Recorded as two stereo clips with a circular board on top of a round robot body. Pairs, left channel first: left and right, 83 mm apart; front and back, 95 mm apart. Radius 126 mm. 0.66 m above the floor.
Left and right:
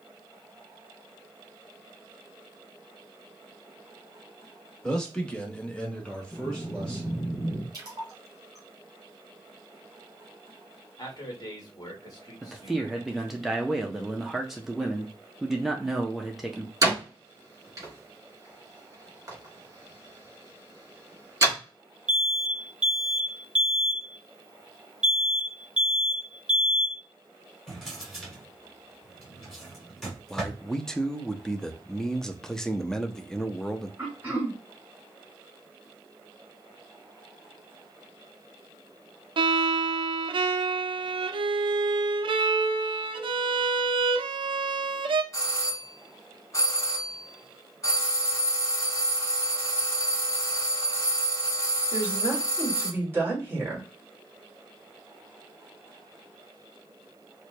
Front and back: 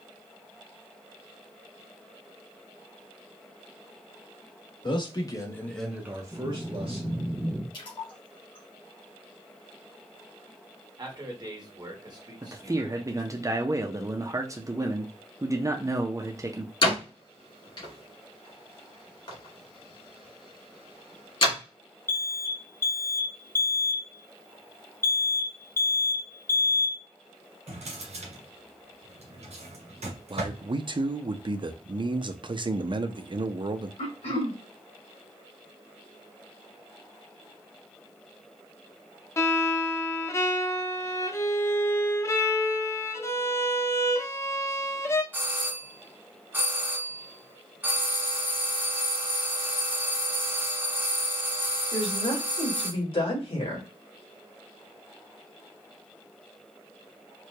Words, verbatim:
Thus began and ended our first lesson. After a day's work, a street... But the fear had begun to die away a little in the hearts of the women, who did not know what had taken place. Why, we too would be the means of placing the men of the inner world in... There's nothing to be done here.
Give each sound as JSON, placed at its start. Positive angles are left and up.
{"t": 4.8, "sound": "a man speaking", "azimuth_deg": 10, "distance_m": 1.6}
{"t": 6.3, "sound": "breathing", "azimuth_deg": 155, "distance_m": 0.9}
{"t": 7.7, "sound": "a splash", "azimuth_deg": -40, "distance_m": 1.9}
{"t": 11.0, "sound": "a man speaking", "azimuth_deg": 130, "distance_m": 1.7}
{"t": 12.4, "sound": "a man speaking", "azimuth_deg": -175, "distance_m": 0.7}
{"t": 16.8, "sound": "a door slam", "azimuth_deg": -40, "distance_m": 2.5}
{"t": 22.1, "sound": "an alarm", "azimuth_deg": -25, "distance_m": 0.9}
{"t": 27.7, "sound": "a drawer", "azimuth_deg": 175, "distance_m": 1.7}
{"t": 30.3, "sound": "a man speaking", "azimuth_deg": 170, "distance_m": 0.6}
{"t": 34.0, "sound": "throat clearing", "azimuth_deg": -20, "distance_m": 2.0}
{"t": 39.4, "sound": "a violin", "azimuth_deg": -65, "distance_m": 0.5}
{"t": 45.3, "sound": "a doorbell", "azimuth_deg": 115, "distance_m": 1.2}
{"t": 51.9, "sound": "a woman speaking", "azimuth_deg": -25, "distance_m": 2.0}